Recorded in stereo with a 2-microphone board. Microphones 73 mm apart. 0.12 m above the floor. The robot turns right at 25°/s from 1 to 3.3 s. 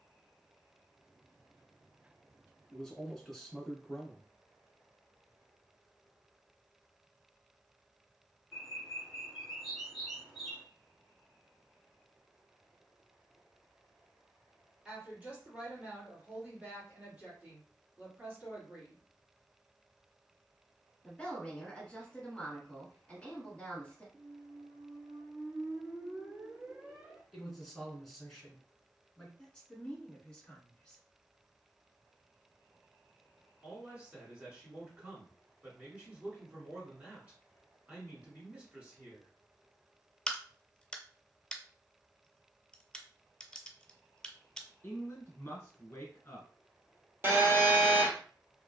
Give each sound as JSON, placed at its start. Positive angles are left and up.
{"t": 2.7, "sound": "a man speaking", "side_deg": 10, "distance_m": 1.1}
{"t": 8.5, "sound": "a bird", "side_deg": -5, "distance_m": 1.3}
{"t": 14.8, "sound": "a woman speaking", "side_deg": -25, "distance_m": 1.9}
{"t": 21.0, "sound": "a woman speaking", "side_deg": 15, "distance_m": 1.3}
{"t": 24.1, "sound": "a squeak", "side_deg": -20, "distance_m": 0.7}
{"t": 27.3, "sound": "a man speaking", "side_deg": 0, "distance_m": 1.2}
{"t": 29.4, "sound": "a woman speaking", "side_deg": 10, "distance_m": 1.4}
{"t": 33.6, "sound": "a man speaking", "side_deg": -20, "distance_m": 1.4}
{"t": 40.3, "sound": "a crack", "side_deg": 10, "distance_m": 0.5}
{"t": 44.8, "sound": "a man speaking", "side_deg": 30, "distance_m": 1.4}
{"t": 47.2, "sound": "a phone buzzing", "side_deg": -30, "distance_m": 0.9}